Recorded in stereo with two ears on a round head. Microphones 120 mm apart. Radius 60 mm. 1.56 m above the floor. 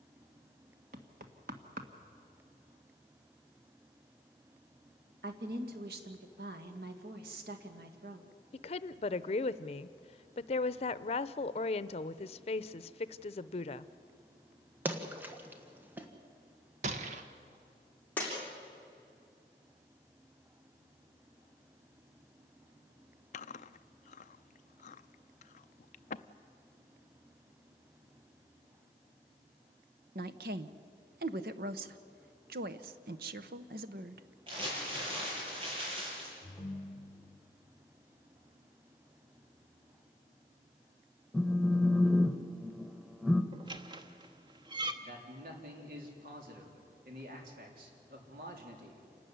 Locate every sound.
0.9 s knocking: 70° right (ahead or behind), 1.6 m
5.2 s a woman speaking: 80° right, 2.5 m
8.5 s a woman speaking: 45° left (ahead or behind), 0.6 m
14.8 s a splash: 15° right (ahead or behind), 1.8 m
16.8 s a gunshot: 60° right (ahead or behind), 1.3 m
18.2 s breaking glass: 10° left (ahead or behind), 7 m
23.3 s chewing: 60° left (ahead or behind), 0.6 m
30.1 s a woman speaking: 80° right, 1.0 m
34.5 s crumpling: 40° right (ahead or behind), 9 m
36.4 s a ringtone: 5° left (ahead or behind), 2.5 m
41.3 s a phone buzzing: centre (ahead or behind), 1.1 m
43.5 s a squeak: 35° right (ahead or behind), 1.2 m
45.0 s a man speaking: 75° right (ahead or behind), 4 m